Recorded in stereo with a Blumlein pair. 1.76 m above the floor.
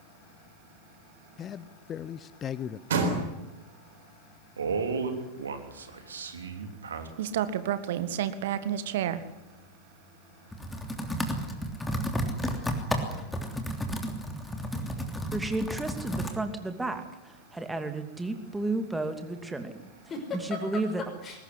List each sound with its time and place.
1.4 s a man speaking: 25° left, 0.8 m
2.9 s a door slam: 60° right, 4 m
4.6 s a man speaking: 70° right, 3.5 m
7.2 s a woman speaking: 55° right, 1.8 m
10.5 s typing on a keyboard: 10° left, 3 m
15.3 s a woman speaking: 5° right, 2.5 m
20.1 s a giggle: 25° left, 6 m